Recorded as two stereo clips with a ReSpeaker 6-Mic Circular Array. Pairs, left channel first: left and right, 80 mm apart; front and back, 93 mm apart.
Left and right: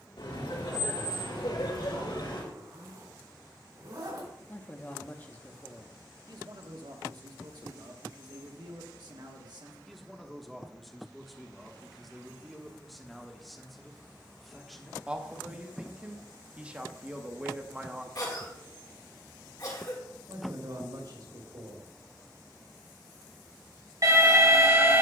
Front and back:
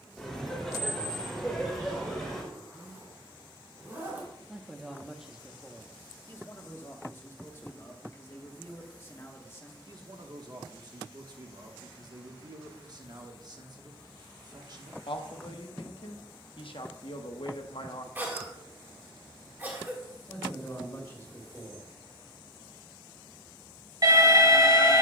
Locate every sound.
0.2 s laughter: 85° left, 2 m
2.5 s a zipper: 115° right, 3.5 m
4.5 s a man speaking: 105° left, 0.9 m
6.3 s a man speaking: 60° right, 1.5 m
9.9 s a man speaking: straight behind, 1.2 m
15.1 s a man speaking: 15° right, 1.1 m
18.1 s a cough: 115° left, 1.6 m
20.3 s a man speaking: 65° right, 3 m
24.0 s an alarm: 135° right, 4.5 m